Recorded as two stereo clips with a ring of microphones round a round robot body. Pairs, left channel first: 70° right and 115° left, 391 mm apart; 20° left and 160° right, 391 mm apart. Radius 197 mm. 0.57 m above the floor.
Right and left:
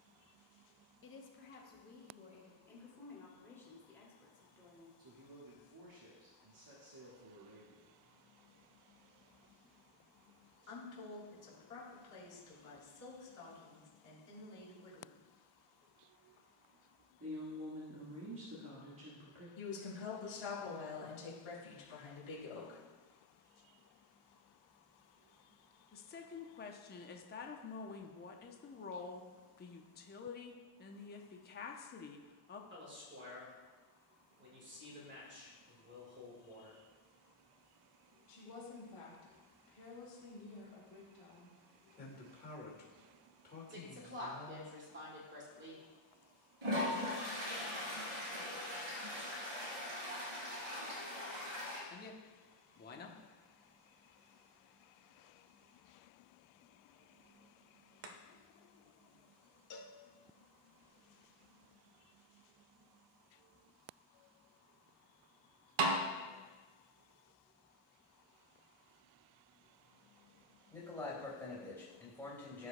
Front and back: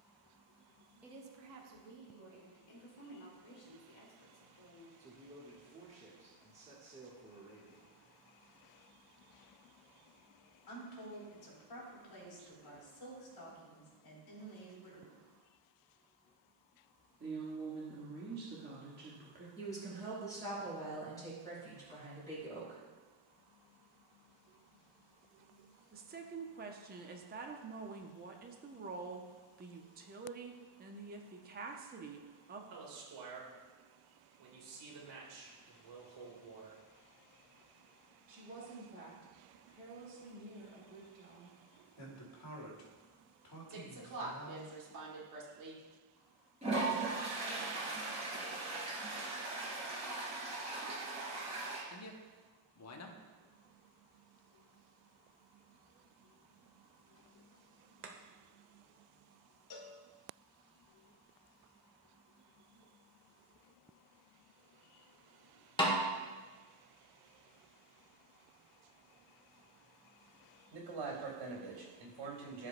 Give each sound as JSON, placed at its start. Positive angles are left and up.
{"t": 1.0, "sound": "a woman speaking", "azimuth_deg": -75, "distance_m": 0.9}
{"t": 2.7, "sound": "a woman speaking", "azimuth_deg": 15, "distance_m": 2.0}
{"t": 5.0, "sound": "a man speaking", "azimuth_deg": 130, "distance_m": 1.2}
{"t": 10.7, "sound": "a woman speaking", "azimuth_deg": -10, "distance_m": 3.5}
{"t": 17.2, "sound": "a woman speaking", "azimuth_deg": 150, "distance_m": 1.3}
{"t": 19.6, "sound": "a woman speaking", "azimuth_deg": -60, "distance_m": 3.5}
{"t": 25.9, "sound": "a woman speaking", "azimuth_deg": -110, "distance_m": 0.7}
{"t": 32.7, "sound": "a man speaking", "azimuth_deg": 175, "distance_m": 1.8}
{"t": 38.3, "sound": "a woman speaking", "azimuth_deg": -90, "distance_m": 2.5}
{"t": 42.0, "sound": "a man speaking", "azimuth_deg": -5, "distance_m": 2.5}
{"t": 43.7, "sound": "a woman speaking", "azimuth_deg": 170, "distance_m": 2.0}
{"t": 46.6, "sound": "a toilet flushing", "azimuth_deg": 125, "distance_m": 2.5}
{"t": 51.9, "sound": "a man speaking", "azimuth_deg": -10, "distance_m": 0.8}
{"t": 58.0, "sound": "chopping", "azimuth_deg": 140, "distance_m": 0.8}
{"t": 59.7, "sound": "a cowbell", "azimuth_deg": -20, "distance_m": 0.8}
{"t": 65.8, "sound": "a snare drum", "azimuth_deg": 100, "distance_m": 1.0}
{"t": 70.7, "sound": "a man speaking", "azimuth_deg": -155, "distance_m": 3.5}